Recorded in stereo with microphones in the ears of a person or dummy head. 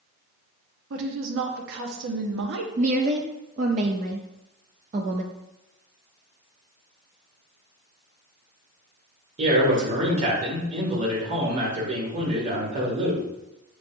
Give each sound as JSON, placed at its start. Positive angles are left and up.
{"t": 0.9, "sound": "a woman speaking", "side_deg": -75, "distance_m": 1.2}
{"t": 2.8, "sound": "a woman speaking", "side_deg": -40, "distance_m": 0.7}
{"t": 9.4, "sound": "a man speaking", "side_deg": -40, "distance_m": 2.5}